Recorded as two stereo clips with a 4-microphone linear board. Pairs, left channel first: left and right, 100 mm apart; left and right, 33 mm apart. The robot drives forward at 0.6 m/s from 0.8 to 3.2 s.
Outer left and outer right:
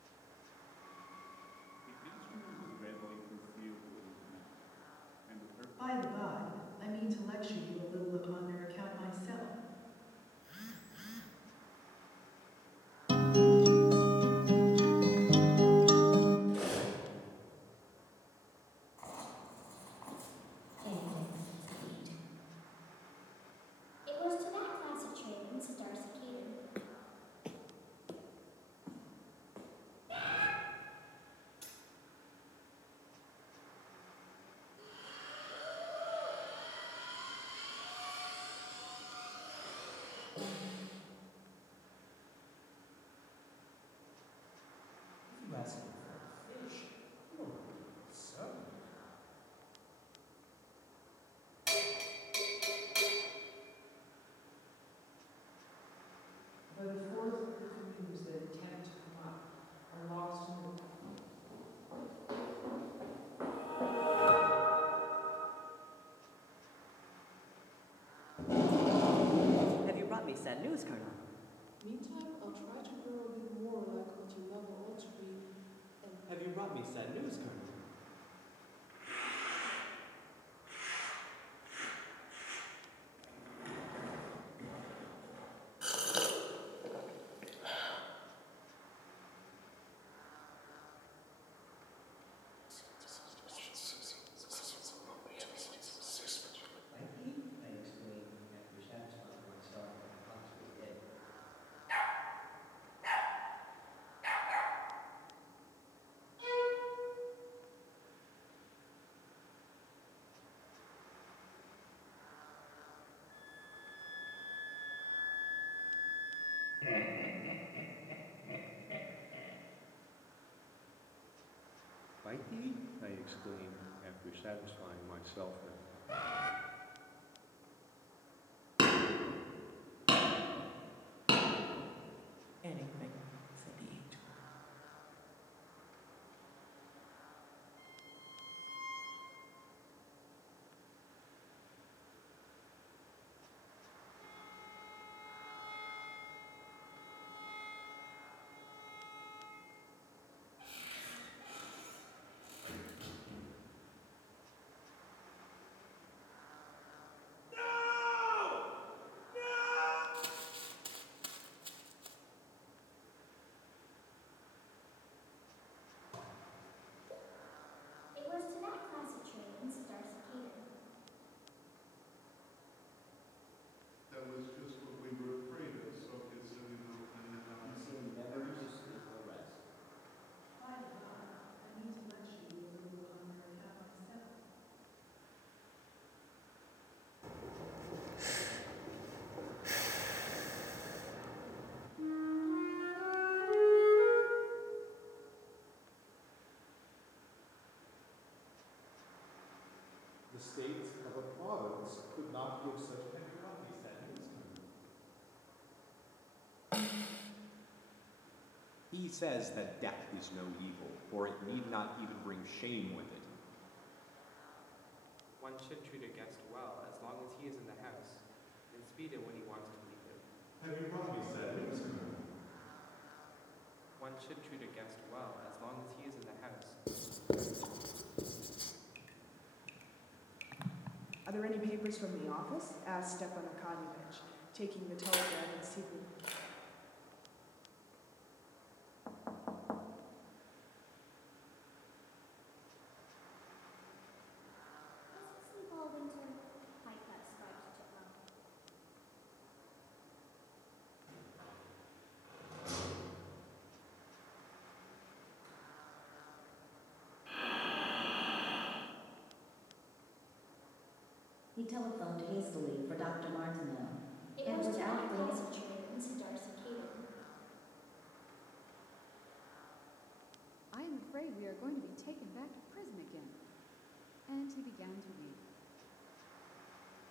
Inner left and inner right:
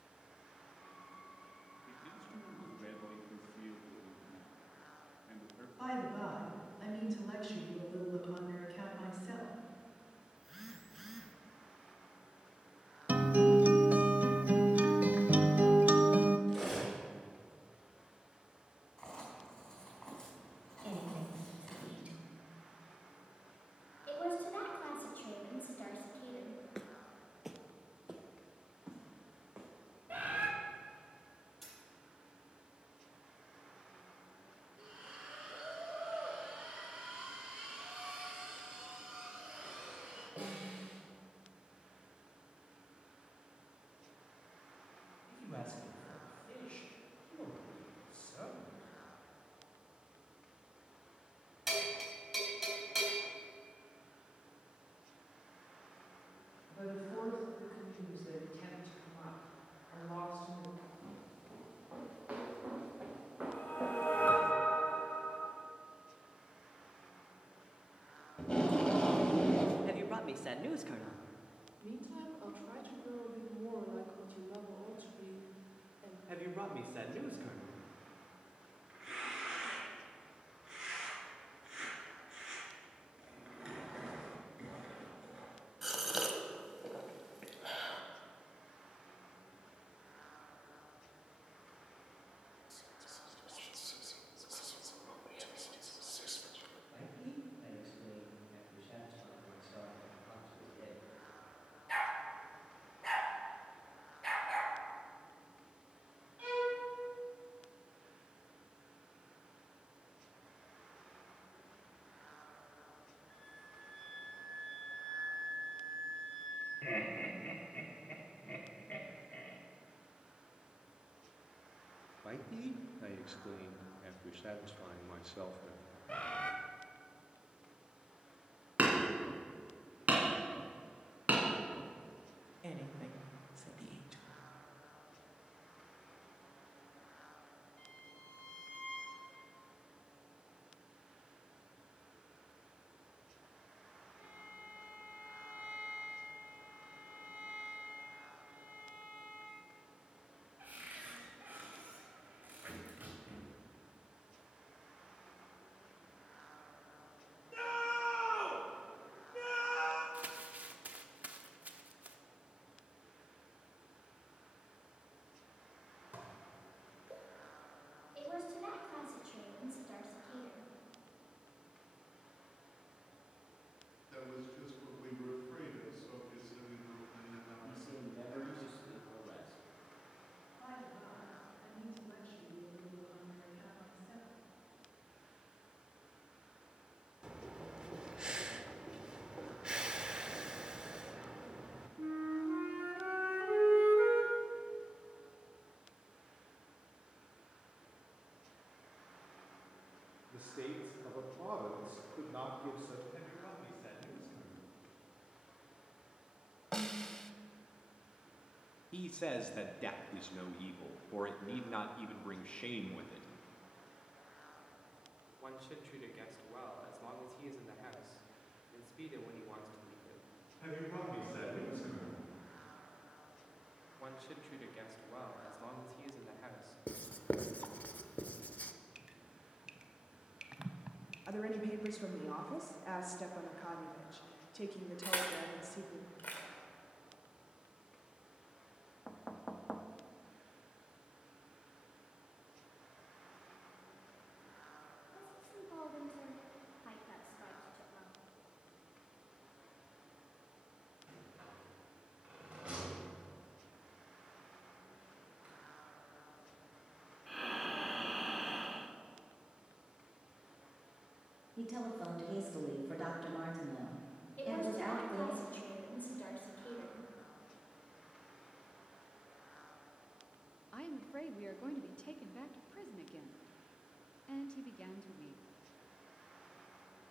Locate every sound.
1.9 s a man speaking: 15° left (ahead or behind), 1.7 m; by 5.7 s 20° left (ahead or behind), 1.2 m
5.8 s a woman speaking: centre (ahead or behind), 4.5 m
10.4 s a phone buzzing: 5° right (ahead or behind), 1.2 m
13.1 s a guitar: 65° right (ahead or behind), 0.7 m
16.5 s cutlery clinking: 5° right (ahead or behind), 4.5 m
19.0 s writing: 25° left (ahead or behind), 3.5 m
20.8 s a woman speaking: 45° right (ahead or behind), 2.5 m
24.1 s a woman speaking: 70° left (ahead or behind), 3 m
26.8 s footsteps: 20° left (ahead or behind), 0.6 m; by 29.7 s 25° right (ahead or behind), 3 m
30.1 s a bird: 70° right (ahead or behind), 2.5 m
31.6 s a dropped coin: 5° left (ahead or behind), 5 m
34.8 s a splash: 30° right (ahead or behind), 3.5 m
40.4 s a snare drum: 50° right (ahead or behind), 5 m
45.3 s a man speaking: 40° left (ahead or behind), 3 m
51.7 s a bell: centre (ahead or behind), 4 m
56.7 s a woman speaking: 60° left (ahead or behind), 3.5 m
60.8 s footsteps: 45° right (ahead or behind), 5 m; by 64.5 s 10° left (ahead or behind), 1.4 m
63.5 s a whoosh: 70° left (ahead or behind), 1.3 m
68.4 s tape being pulled: 30° left (ahead or behind), 1.8 m
69.8 s a man speaking: 25° right (ahead or behind), 0.8 m
71.8 s a woman speaking: 65° right (ahead or behind), 1.9 m
76.3 s a man speaking: 60° right (ahead or behind), 1.6 m
78.9 s tearing paper: 20° right (ahead or behind), 4.5 m
85.8 s a gasp: 5° right (ahead or behind), 1.4 m
92.7 s whispering: centre (ahead or behind), 1.0 m
96.9 s a man speaking: centre (ahead or behind), 3.5 m
101.9 s a dog barking: 5° left (ahead or behind), 3 m
106.4 s a violin: 50° right (ahead or behind), 5.5 m
113.3 s a flute: 25° left (ahead or behind), 3 m
116.8 s laughter: 55° left (ahead or behind), 2 m
122.2 s a man speaking: 20° right (ahead or behind), 0.9 m
126.1 s a bird: 40° left (ahead or behind), 1.0 m
128.8 s hammering: 55° right (ahead or behind), 2.5 m
132.6 s a woman speaking: 20° right (ahead or behind), 1.1 m
137.8 s a violin: 30° left (ahead or behind), 4.5 m
144.2 s a violin: 55° right (ahead or behind), 2 m
150.6 s a cupboard door: 75° right (ahead or behind), 2.5 m
157.5 s a scream: 20° left (ahead or behind), 1.4 m
160.1 s crumpling: 60° right (ahead or behind), 0.8 m
166.1 s dishes clattering: 80° right, 1.6 m
168.2 s a woman speaking: 20° right (ahead or behind), 3.5 m
174.1 s a man speaking: 15° left (ahead or behind), 3.5 m
177.6 s a man speaking: 15° left (ahead or behind), 1.2 m
180.6 s a woman speaking: 45° left (ahead or behind), 5 m
187.2 s breathing: 30° right (ahead or behind), 0.6 m
192.0 s a flute: 70° right (ahead or behind), 1.6 m
200.3 s a man speaking: 60° right (ahead or behind), 1.2 m
203.1 s a man speaking: 40° left (ahead or behind), 3 m
206.7 s a snare drum: 20° left (ahead or behind), 0.6 m
208.9 s a man speaking: 35° left (ahead or behind), 0.6 m
215.4 s a man speaking: 5° right (ahead or behind), 1.5 m
220.6 s a man speaking: 45° left (ahead or behind), 5 m
224.0 s a man speaking: centre (ahead or behind), 1.3 m
226.9 s writing: 60° left (ahead or behind), 0.6 m
228.9 s dripping: 25° right (ahead or behind), 0.5 m
231.3 s a woman speaking: centre (ahead or behind), 0.8 m
235.0 s crushing: 75° left (ahead or behind), 1.7 m
239.1 s knocking: 25° left (ahead or behind), 0.6 m
245.1 s a woman speaking: 45° left (ahead or behind), 1.1 m
251.1 s a rattle: 35° right (ahead or behind), 3 m
257.3 s breathing: centre (ahead or behind), 0.6 m
261.6 s a woman speaking: 10° right (ahead or behind), 1.4 m
264.4 s a woman speaking: 60° left (ahead or behind), 2.5 m
270.7 s a woman speaking: 30° left (ahead or behind), 0.6 m